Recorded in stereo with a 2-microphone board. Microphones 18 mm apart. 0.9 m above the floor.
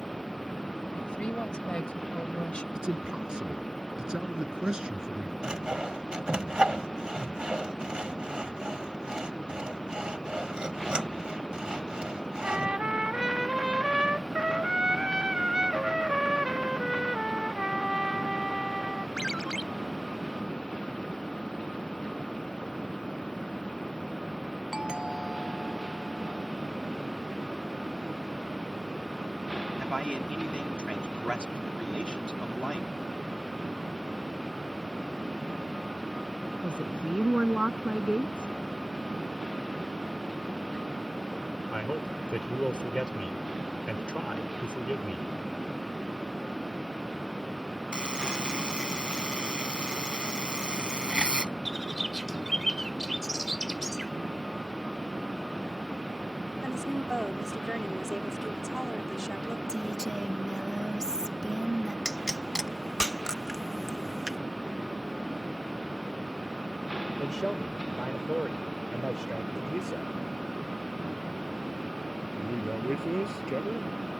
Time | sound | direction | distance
0.9 | a woman speaking | 70° left (ahead or behind) | ?
2.8 | a man speaking | 50° right (ahead or behind) | ?
5.4 | sawing | 60° right (ahead or behind) | ?
12.4 | a trumpet | 70° right (ahead or behind) | ?
19.2 | a ringtone | 20° right (ahead or behind) | ?
24.7 | a doorbell | 60° right (ahead or behind) | ?
29.8 | a man speaking | 75° right (ahead or behind) | ?
36.6 | a woman speaking | 85° right | ?
41.7 | a man speaking | 70° left (ahead or behind) | ?
47.9 | a buzzer | 55° right (ahead or behind) | ?
51.6 | a bird | 30° left (ahead or behind) | ?
56.6 | a woman speaking | 30° right (ahead or behind) | ?
59.7 | a woman speaking | 45° right (ahead or behind) | ?
62.0 | a pop | 35° right (ahead or behind) | ?
67.2 | a man speaking | 5° left (ahead or behind) | ?
72.4 | a man speaking | centre (ahead or behind) | ?